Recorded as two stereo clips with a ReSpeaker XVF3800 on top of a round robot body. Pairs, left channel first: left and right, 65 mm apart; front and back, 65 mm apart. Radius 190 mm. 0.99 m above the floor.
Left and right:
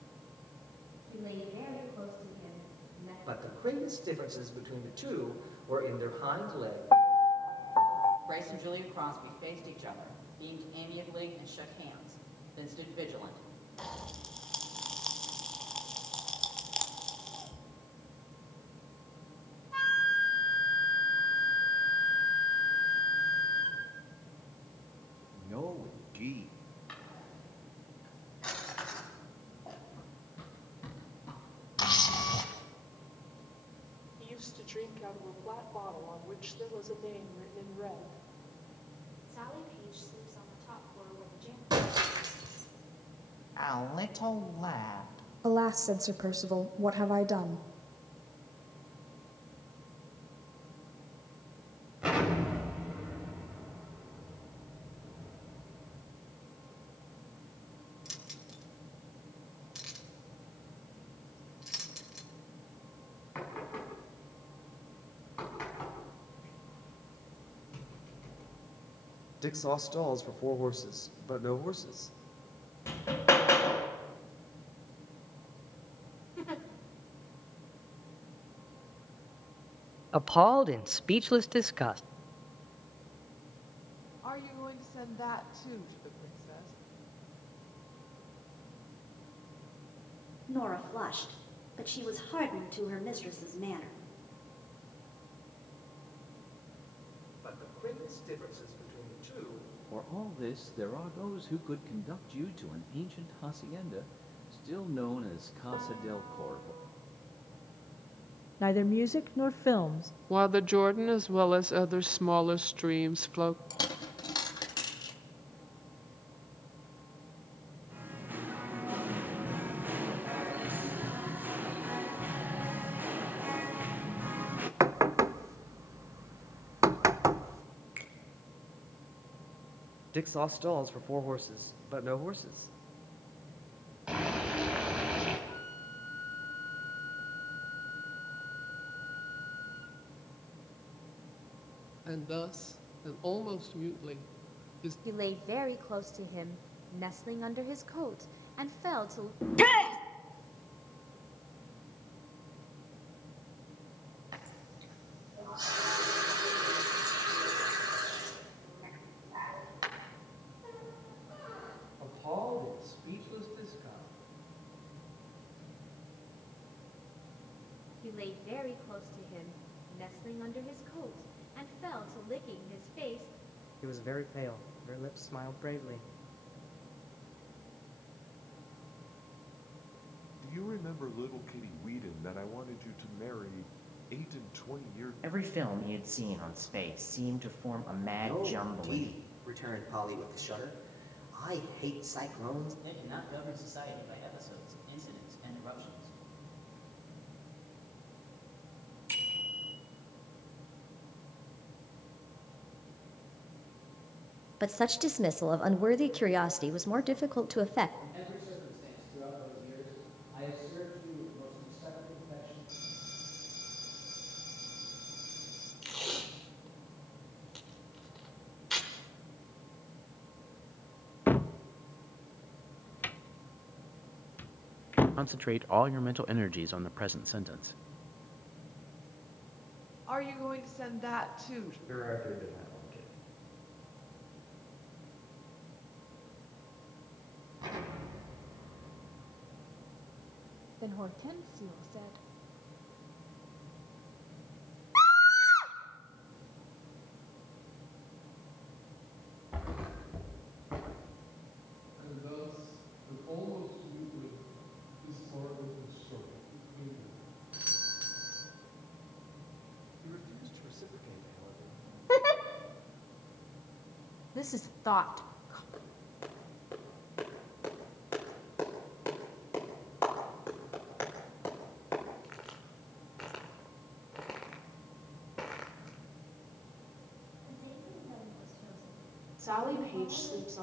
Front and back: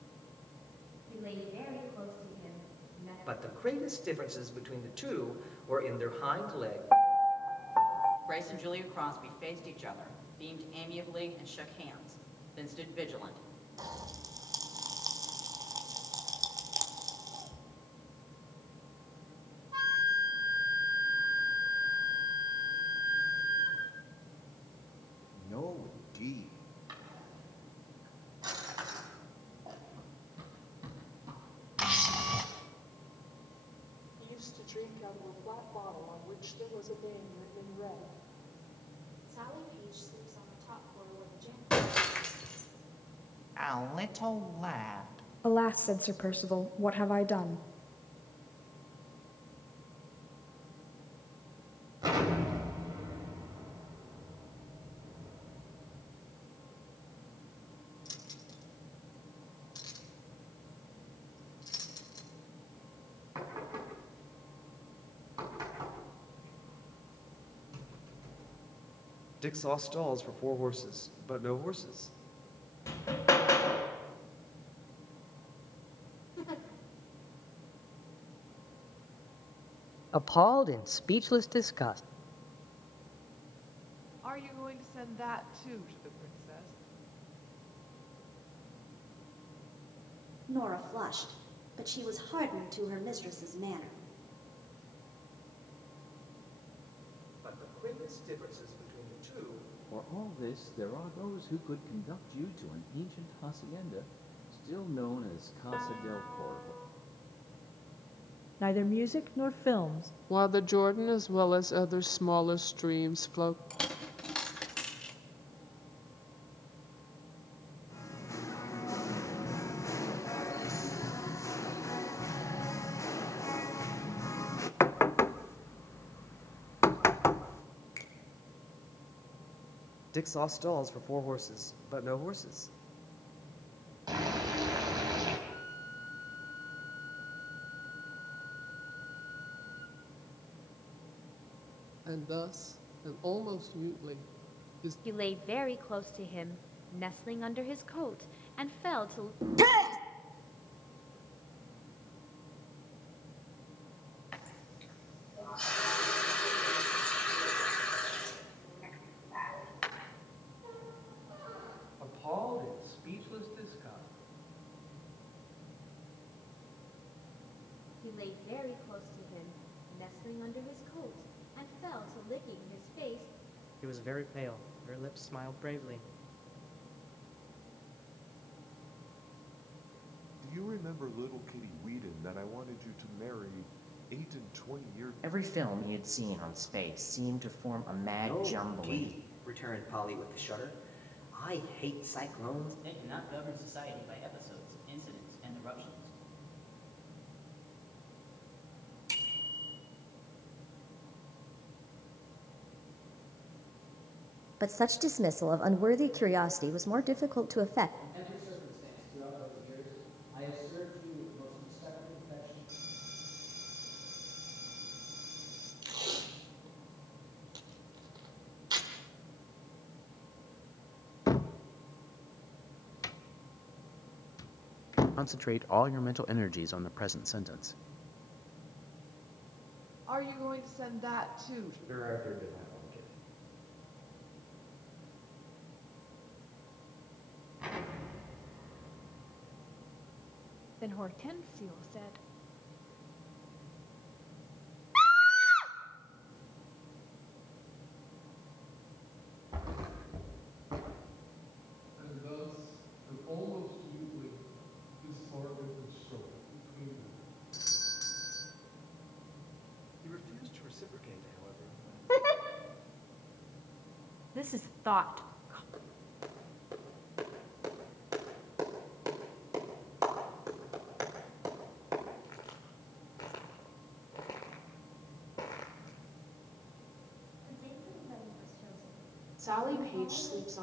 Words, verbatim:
But the greatest differences between the two were in their hind leg. Bryce and Julia Crosby faced each other, beamed amiably, and shook hands, then stood vigilant. No, indeed. He used to drink out of a flat bottle on which there was a name written in red. Sally Peach sleeps on the top floor where the janitor is. A little lad. Alas, said Sir Percival, what have I done? Dick saw stalls for four horses, but no horses. Appalled in speechless disgust. Are you going to send that too to the princess? Nora flushed, but she was hardened to her mistress's manner. But the greatest differences between the two... For all this, there are those who could conduct you to an ancient hacienda, still known as Casa del Corvo. Neither music nor films. While the Jordan as well as other smaller streams flow. Dick saw stalls for four horses, but no horses. And thus, and almost mutely, his... He lay very close to him, nestling under his coat, and fell to... Appalled in speechless disgust. He lay very close to him, nestling under his coat, and fell to licking his face. He was very pale. Her lips smiled bravely. Do you remember little Kitty Wheaton that I wanted you to marry eight and twenty years? Every film he had seen on space seemed to form a mad no, jumble. Indeed, returned Polly with a shudder. I hate cyclones. They cannot govern society by episodes, incidents, and eruptions. But such dismissal of unworthy curiosity was more difficult to effect. In every circumstance throughout those years, I have served you with most respectful affection. Concentrate all your mental energies on the present sentence. Are you going to send that too? Then Hortensio said, and thus, and almost mutely, his heart was struck between them. He refused to reciprocate, however. This is thought. Sally Peach sleeps on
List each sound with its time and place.
1.1 s a woman speaking: 120° right, 7.5 m; by 3.2 s 130° right, 9 m
3.3 s a man speaking: 100° right, 3.5 m
6.9 s a piano: 90° left, 0.8 m
8.3 s a woman speaking: 90° right, 5 m
13.8 s a pop: 170° left, 1.7 m
19.7 s a flute: 170° left, 3 m
25.4 s a man speaking: 30° right, 2.0 m
26.9 s a drawer: 165° left, 4.5 m
29.9 s running footsteps: 150° left, 6 m
31.8 s a camera shutter: 105° left, 1.6 m
34.2 s a woman speaking: 10° left, 4 m
39.3 s a woman speaking: 170° right, 4.5 m
41.7 s breaking glass: 80° right, 1.6 m
43.6 s a man speaking: 85° left, 1.9 m
45.4 s a woman speaking: 65° right, 1.7 m
52.0 s an explosion: 165° right, 6 m
58.0 s keys jangling: 5° right, 3.5 m
63.4 s knocking: 160° left, 6.5 m
69.4 s a man speaking: 75° left, 1.6 m
72.9 s hammering: 40° left, 2.5 m
76.4 s a giggle: 20° left, 2 m
80.1 s a man speaking: 10° right, 0.5 m
84.2 s a woman speaking: 100° left, 1.5 m
90.5 s a woman speaking: 155° left, 2.5 m
97.4 s a man speaking: 150° left, 5.5 m
99.9 s a man speaking: 5° left, 1.2 m
105.7 s a piano: 90° right, 3 m
108.6 s a woman speaking: 45° left, 0.5 m
110.3 s a woman speaking: 15° right, 0.5 m
113.7 s a dropped coin: 80° left, 0.8 m
117.9 s singing: 30° right, 1.4 m
124.8 s knocking: 50° right, 0.7 m
128.0 s a finger snap: 25° right, 2.5 m
130.1 s a man speaking: 30° right, 1.1 m
134.1 s boiling: 170° right, 2.5 m
135.5 s a flute: 35° left, 2 m
142.1 s a woman speaking: 170° left, 1.2 m
145.1 s a woman speaking: 70° right, 1.1 m
149.4 s a shout: 160° left, 1.0 m
154.3 s a running tap: 75° right, 3 m
160.6 s a squeak: straight behind, 5 m
162.0 s a man speaking: 120° right, 6 m
168.0 s a woman speaking: 15° left, 2.5 m
173.8 s a man speaking: 85° left, 1.1 m
180.4 s a man speaking: 140° left, 1.2 m
185.2 s a man speaking: 145° right, 1.6 m
188.1 s a man speaking: 60° right, 4.5 m
192.8 s a man speaking: 120° right, 8 m
199.1 s a bicycle bell: 150° right, 3 m
204.6 s a woman speaking: 170° right, 1.0 m
208.0 s a man speaking: 150° right, 9.5 m
212.7 s a bell: 135° left, 4 m
215.8 s tape being pulled: 175° left, 1.1 m
221.3 s a cupboard door: 25° left, 0.6 m
225.2 s a man speaking: 30° right, 0.5 m
230.1 s a woman speaking: 175° left, 2 m
231.9 s a man speaking: 175° left, 4 m
237.6 s an explosion: 105° right, 5 m
240.8 s a woman speaking: 80° right, 1.2 m
244.9 s a scream: 70° left, 0.8 m
249.5 s a thud: 165° right, 3.5 m
252.0 s a woman speaking: 135° right, 8.5 m
257.5 s a doorbell: 25° right, 1.7 m
260.0 s a man speaking: 100° right, 4.5 m
262.1 s a giggle: 50° left, 0.7 m
264.4 s a woman speaking: 120° left, 1.0 m
265.7 s a clap: 150° left, 4.5 m
272.2 s a crack: 5° left, 0.7 m
277.5 s a woman speaking: 135° right, 9.5 m
279.4 s a woman speaking: 145° right, 4.5 m